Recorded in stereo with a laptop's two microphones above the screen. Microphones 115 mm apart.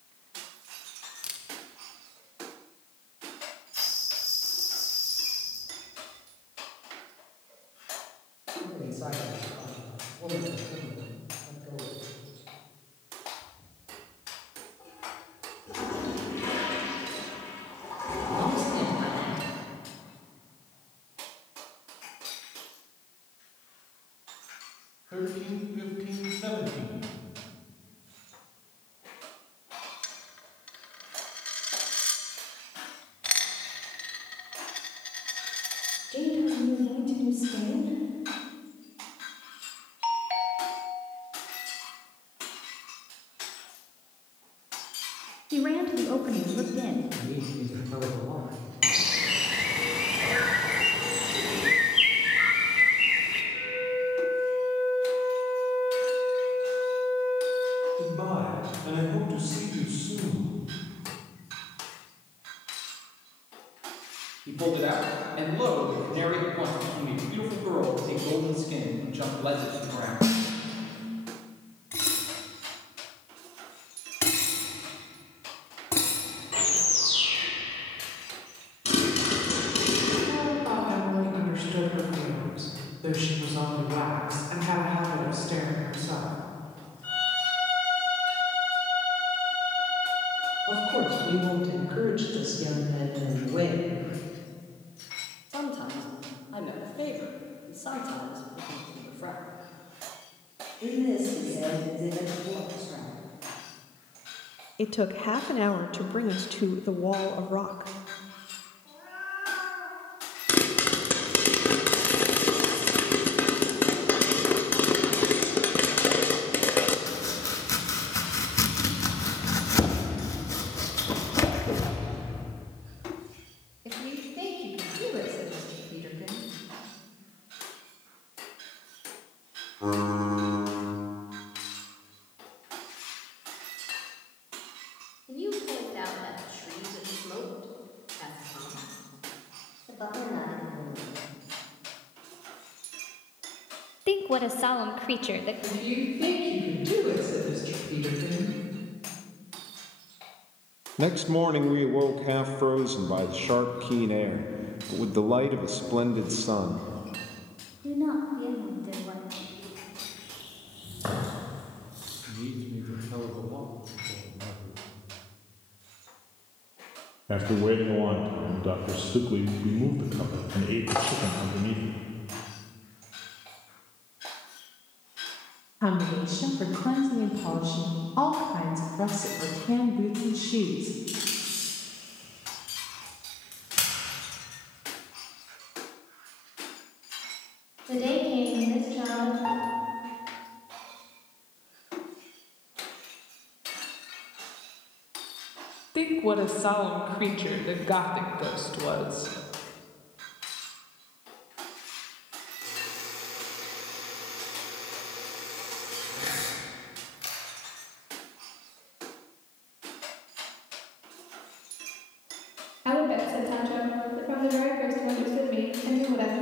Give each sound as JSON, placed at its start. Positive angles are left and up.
{"t": 1.2, "sound": "a camera shutter", "side_deg": -10, "distance_m": 0.8}
{"t": 3.7, "sound": "a bell", "side_deg": -70, "distance_m": 4.5}
{"t": 8.6, "sound": "a man speaking", "side_deg": -25, "distance_m": 3.5}
{"t": 13.4, "sound": "a toilet flushing", "side_deg": 25, "distance_m": 2.5}
{"t": 18.2, "sound": "a man speaking", "side_deg": -40, "distance_m": 2.5}
{"t": 25.1, "sound": "a man speaking", "side_deg": 5, "distance_m": 4.5}
{"t": 30.0, "sound": "a dropped coin", "side_deg": 10, "distance_m": 0.6}
{"t": 36.1, "sound": "a woman speaking", "side_deg": 55, "distance_m": 3.5}
{"t": 40.0, "sound": "a doorbell", "side_deg": -15, "distance_m": 1.6}
{"t": 45.5, "sound": "a woman speaking", "side_deg": -10, "distance_m": 1.8}
{"t": 47.1, "sound": "a man speaking", "side_deg": -25, "distance_m": 2.5}
{"t": 48.8, "sound": "a bird", "side_deg": -5, "distance_m": 1.4}
{"t": 53.5, "sound": "a flute", "side_deg": -15, "distance_m": 1.3}
{"t": 58.0, "sound": "a man speaking", "side_deg": -75, "distance_m": 3.0}
{"t": 64.5, "sound": "a man speaking", "side_deg": -70, "distance_m": 2.0}
{"t": 70.2, "sound": "a snare drum", "side_deg": -25, "distance_m": 1.0}
{"t": 71.9, "sound": "dishes clattering", "side_deg": 20, "distance_m": 1.6}
{"t": 76.5, "sound": "a bird", "side_deg": 85, "distance_m": 1.9}
{"t": 78.8, "sound": "a pop", "side_deg": 70, "distance_m": 4.5}
{"t": 80.3, "sound": "a woman speaking", "side_deg": -65, "distance_m": 2.5}
{"t": 87.0, "sound": "a violin", "side_deg": 10, "distance_m": 5.0}
{"t": 90.7, "sound": "a woman speaking", "side_deg": -55, "distance_m": 3.0}
{"t": 95.5, "sound": "a man speaking", "side_deg": 55, "distance_m": 2.0}
{"t": 100.8, "sound": "a woman speaking", "side_deg": -10, "distance_m": 3.0}
{"t": 104.8, "sound": "a woman speaking", "side_deg": 65, "distance_m": 0.6}
{"t": 108.8, "sound": "a cat meowing", "side_deg": -5, "distance_m": 2.0}
{"t": 110.5, "sound": "a pop", "side_deg": 15, "distance_m": 0.7}
{"t": 117.1, "sound": "chopping", "side_deg": 25, "distance_m": 0.6}
{"t": 123.8, "sound": "a woman speaking", "side_deg": -30, "distance_m": 1.7}
{"t": 129.8, "sound": "typing on a keyboard", "side_deg": -35, "distance_m": 2.0}
{"t": 135.3, "sound": "a woman speaking", "side_deg": 15, "distance_m": 3.0}
{"t": 139.9, "sound": "a woman speaking", "side_deg": 45, "distance_m": 3.0}
{"t": 144.1, "sound": "a woman speaking", "side_deg": 70, "distance_m": 0.6}
{"t": 145.6, "sound": "a woman speaking", "side_deg": -45, "distance_m": 3.0}
{"t": 151.0, "sound": "a man speaking", "side_deg": -65, "distance_m": 0.6}
{"t": 157.8, "sound": "a woman speaking", "side_deg": -35, "distance_m": 2.0}
{"t": 159.3, "sound": "crushing", "side_deg": -30, "distance_m": 2.5}
{"t": 162.3, "sound": "a man speaking", "side_deg": -70, "distance_m": 1.2}
{"t": 167.3, "sound": "a man speaking", "side_deg": -45, "distance_m": 0.6}
{"t": 170.9, "sound": "a drawer", "side_deg": 15, "distance_m": 0.9}
{"t": 175.8, "sound": "a woman speaking", "side_deg": 25, "distance_m": 0.7}
{"t": 181.1, "sound": "tape being pulled", "side_deg": 5, "distance_m": 5.0}
{"t": 187.9, "sound": "a woman speaking", "side_deg": -15, "distance_m": 3.5}
{"t": 189.4, "sound": "a piano", "side_deg": 10, "distance_m": 4.0}
{"t": 195.9, "sound": "a woman speaking", "side_deg": 45, "distance_m": 1.0}
{"t": 202.6, "sound": "a buzzer", "side_deg": -55, "distance_m": 1.4}
{"t": 207.2, "sound": "a camera shutter", "side_deg": 55, "distance_m": 2.0}
{"t": 212.8, "sound": "a woman speaking", "side_deg": -75, "distance_m": 2.5}